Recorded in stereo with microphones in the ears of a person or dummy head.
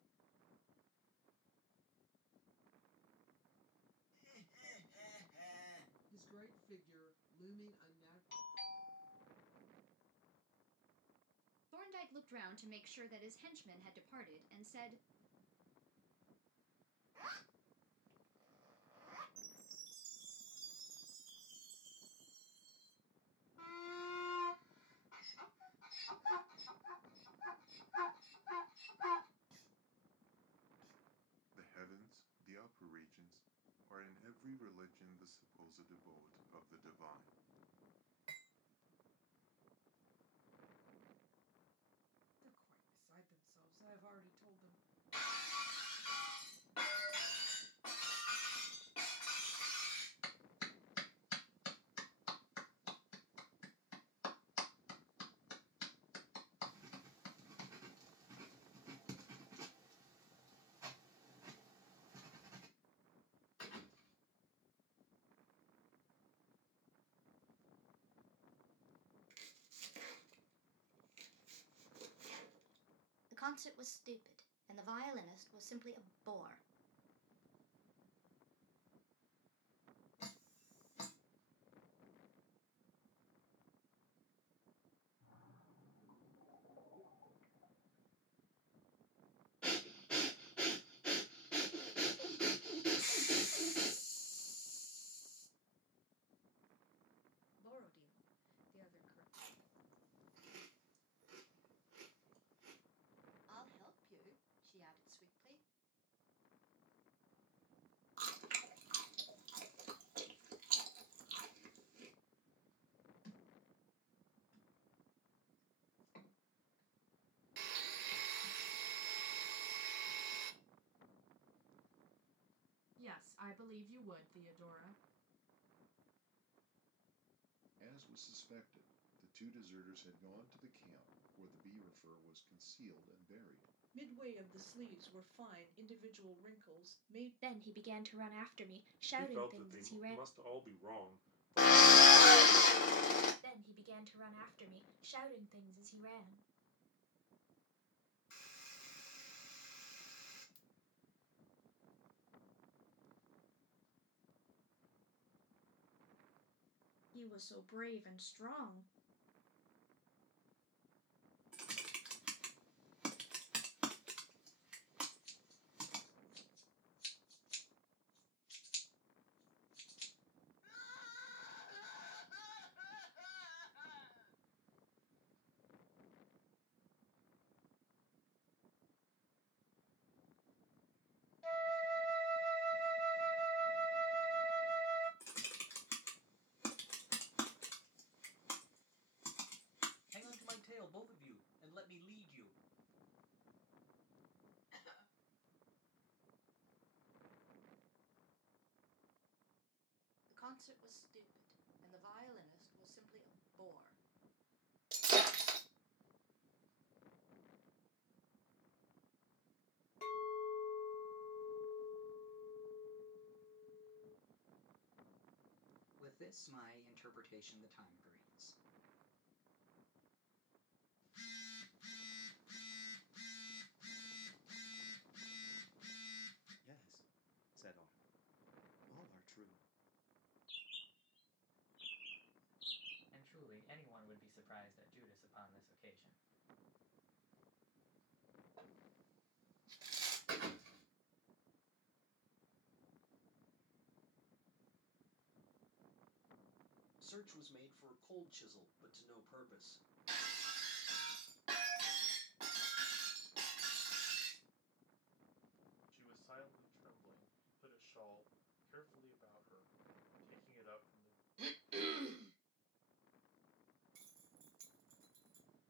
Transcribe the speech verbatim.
His great figure looming unnatural. Thorndyke looked round to make sure that his henchman had departed, and said, The heavens, the upper regions, are in every religion the supposed abode of the divine. They're quite beside themselves. I have already told them. The concert was stupid, and the violinist was simply a bore. Borodil, the other curtain. I'll help you, she added sweetly. Yes, I believe you would, Theodora. As was suspected, the two deserters had gone to the camp where the beaver fur was concealed and buried. Midway of the sleeves were fine individual wrinkles made. Then he began to run after me, shouting things as he ran. Must all be wrong. Then he began to run after me, shouting things as he ran. He was so brave and strong. Both of you, and let me lead you. The concert was stupid, and the violinist was simply a bore. With this, my interpretation, the time agrees. Yes, said all. All are true. And truly, anyone would be surprised at Judas upon this occasion. Search was made for a cold chisel, but to no purpose. She was silently trembling, put a shawl carefully about her, taking it up from the...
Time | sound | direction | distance
4.1 | laughter | 60° left (ahead or behind) | 1.2 m
6.1 | a woman speaking | 25° left (ahead or behind) | 1.5 m
8.3 | a doorbell | 55° left (ahead or behind) | 1.6 m
11.7 | a woman speaking | 40° right (ahead or behind) | 0.5 m
17.1 | a zipper | 20° right (ahead or behind) | 0.8 m
19.4 | a chime | 65° right (ahead or behind) | 0.7 m
23.6 | a shout | 85° left | 1.1 m
29.5 | a pop | 5° right (ahead or behind) | 1.1 m
31.5 | a man speaking | 65° right (ahead or behind) | 0.6 m
38.3 | cutlery clinking | 30° right (ahead or behind) | 0.8 m
42.4 | a woman speaking | 75° right (ahead or behind) | 1.2 m
45.1 | breaking glass | 35° left (ahead or behind) | 1.4 m
50.2 | a clap | 90° left | 1.3 m
56.7 | writing | 20° right (ahead or behind) | 0.6 m
63.6 | a thud | 40° left (ahead or behind) | 1.4 m
69.3 | chopping | 30° right (ahead or behind) | 0.6 m
73.3 | a woman speaking | 70° right (ahead or behind) | 0.8 m
80.2 | dripping | 30° left (ahead or behind) | 0.7 m
85.2 | a splash | 65° left (ahead or behind) | 1.5 m
89.6 | breathing | 5° left (ahead or behind) | 0.6 m
93.0 | a hiss | 50° left (ahead or behind) | 0.6 m
97.6 | a woman speaking | 45° left (ahead or behind) | 0.8 m
99.3 | chewing | 75° right (ahead or behind) | 0.9 m
103.5 | a woman speaking | 10° right (ahead or behind) | 1.0 m
108.2 | chewing | 45° right (ahead or behind) | 0.7 m
113.2 | a thud | 50° left (ahead or behind) | 1.4 m
117.6 | a blender | 60° right (ahead or behind) | 0.5 m
123.0 | a woman speaking | 70° right (ahead or behind) | 1.3 m
127.8 | a man speaking | 50° right (ahead or behind) | 0.5 m
133.9 | a woman speaking | 35° right (ahead or behind) | 0.9 m
137.4 | a woman speaking | 40° right (ahead or behind) | 0.7 m
139.2 | a man speaking | 25° right (ahead or behind) | 1.0 m
141.6 | a drill | 45° left (ahead or behind) | 0.6 m
143.4 | a woman speaking | 75° right (ahead or behind) | 1.0 m
148.3 | a buzzer | 65° left (ahead or behind) | 1.6 m
150.6 | a ringtone | 25° left (ahead or behind) | 0.8 m
157.1 | a woman speaking | 50° left (ahead or behind) | 0.6 m
161.5 | typing on a keyboard | 5° right (ahead or behind) | 0.5 m
165.0 | scissors | 30° left (ahead or behind) | 1.1 m
170.6 | crying | 55° left (ahead or behind) | 0.6 m
181.4 | a flute | centre (ahead or behind) | 0.9 m
185.2 | typing on a keyboard | 15° left (ahead or behind) | 0.6 m
190.1 | a man speaking | 20° left (ahead or behind) | 1.1 m
194.7 | a cough | 65° left (ahead or behind) | 1.2 m
200.3 | a woman speaking | 70° right (ahead or behind) | 0.8 m
204.9 | breaking glass | 25° right (ahead or behind) | 0.8 m
210.0 | a clink | 40° left (ahead or behind) | 1.0 m
216.0 | a man speaking | 80° left | 1.3 m
221.0 | a phone buzzing | 85° left | 0.8 m
226.6 | a man speaking | 45° left (ahead or behind) | 0.5 m
230.5 | a bird | 85° left | 1.4 m
233.1 | a man speaking | 30° left (ahead or behind) | 1.4 m
238.6 | crumpling | 20° right (ahead or behind) | 0.7 m
240.3 | a thud | 60° right (ahead or behind) | 1.2 m
247.0 | a man speaking | 25° left (ahead or behind) | 1.2 m
250.1 | breaking glass | 35° right (ahead or behind) | 1.1 m
255.9 | a man speaking | 30° left (ahead or behind) | 1.3 m
261.4 | throat clearing | 35° right (ahead or behind) | 0.9 m
263.9 | keys jangling | 65° right (ahead or behind) | 0.6 m